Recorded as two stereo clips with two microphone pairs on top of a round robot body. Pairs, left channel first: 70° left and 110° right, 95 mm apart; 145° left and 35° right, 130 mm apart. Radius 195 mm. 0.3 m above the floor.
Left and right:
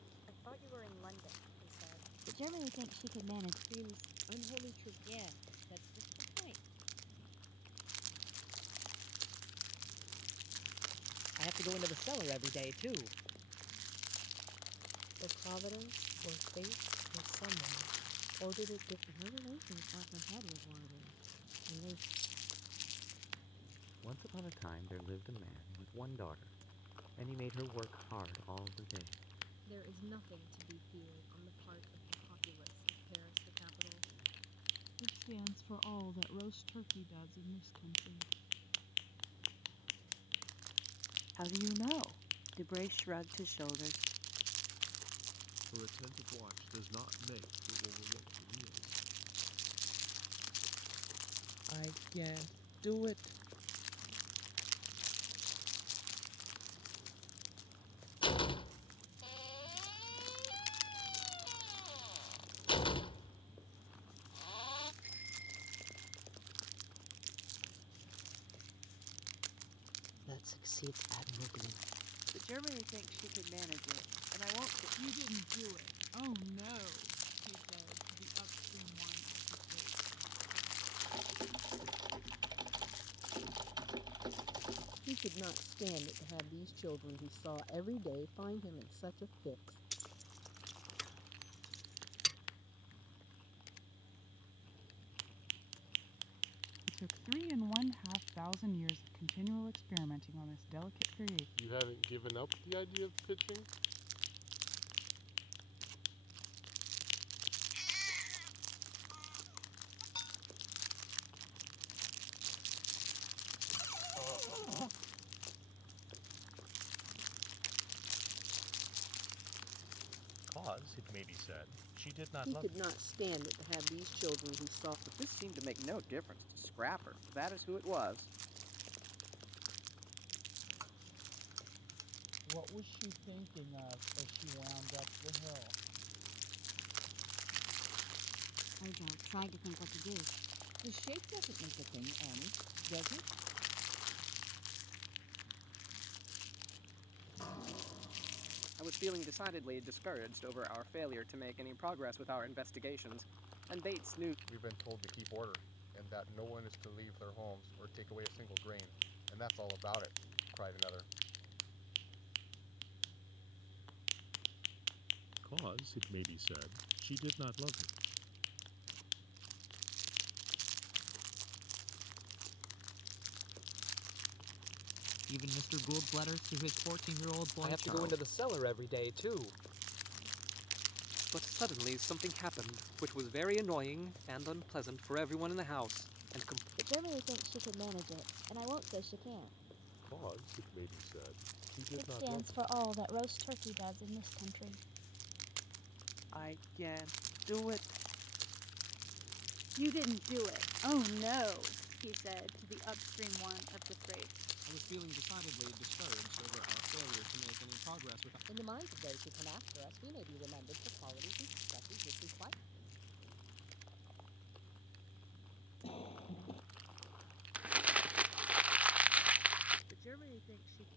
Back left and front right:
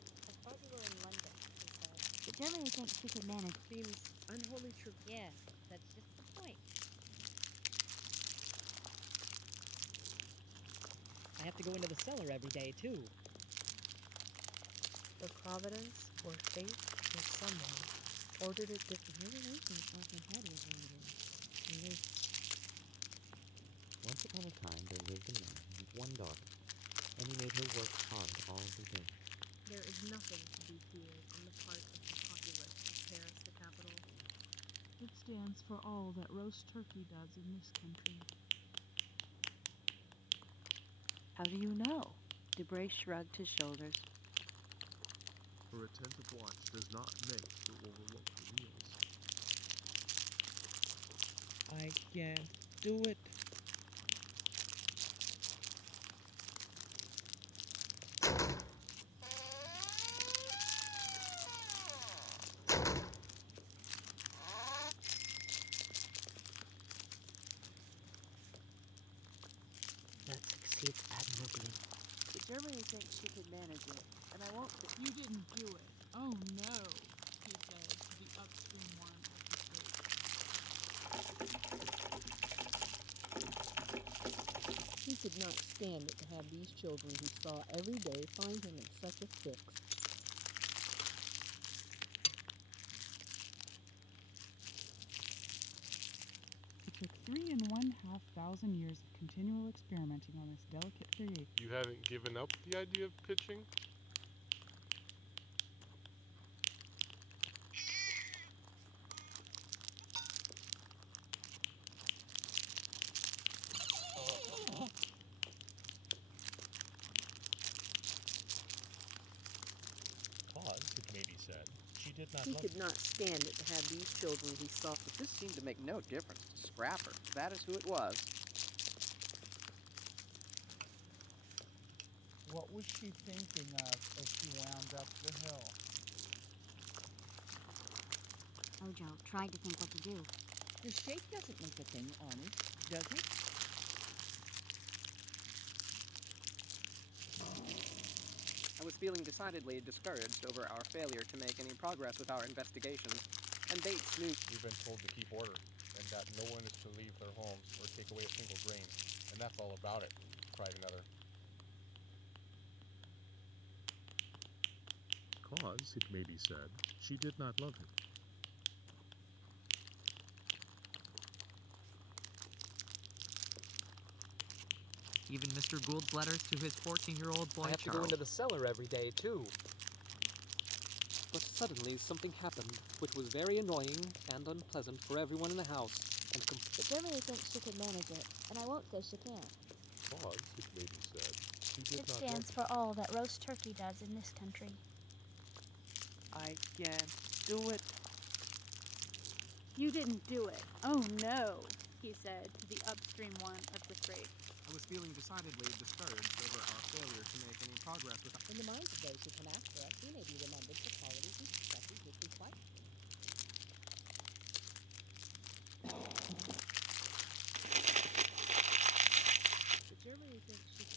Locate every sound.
0.3 s a woman speaking: 5° left
2.3 s a woman speaking: 110° right
3.7 s a woman speaking: 125° right
5.0 s a woman speaking: 60° left
11.4 s a man speaking: 15° right
15.2 s a woman speaking: 60° left
19.1 s a woman speaking: 55° right
22.2 s a dropped coin: 105° left
24.0 s a man speaking: straight ahead
29.7 s a woman speaking: 145° right
35.0 s a woman speaking: 85° left
41.4 s a woman speaking: 100° left
45.7 s a man speaking: 95° right
51.7 s a woman speaking: 115° left
58.2 s a door slam: 85° left
65.0 s a bicycle bell: straight behind
70.3 s a woman speaking: 45° left
72.3 s a woman speaking: 50° right
75.0 s a woman speaking: 90° right
81.0 s typing on a keyboard: 105° right
85.1 s a woman speaking: 15° left
89.9 s keys jangling: 160° left
96.9 s a woman speaking: 170° left
101.6 s a man speaking: 55° left
107.7 s a baby crying: 25° right
110.2 s dishes clattering: 25° left
113.7 s a cupboard door: 5° left
120.5 s a man speaking: 35° right
122.5 s a woman speaking: 105° right
125.1 s a man speaking: 110° right
130.8 s keys jangling: 55° right
132.5 s a woman speaking: 135° right
138.8 s a woman speaking: 65° left
140.8 s a woman speaking: 120° right
147.2 s dripping: 125° left
148.8 s a man speaking: 100° right
154.4 s a man speaking: 110° left
165.4 s a man speaking: 95° right
175.3 s a man speaking: 55° left
177.6 s a man speaking: 95° left
181.3 s a man speaking: 155° left
186.8 s a woman speaking: 95° right
190.0 s a man speaking: 100° left
192.0 s a woman speaking: 130° right
196.3 s a woman speaking: 100° left
199.8 s a woman speaking: 155° right
204.7 s a man speaking: 105° right
208.5 s a man speaking: 60° right
215.8 s a cough: 60° left
217.6 s crumpling: 40° right
219.9 s a woman speaking: 10° left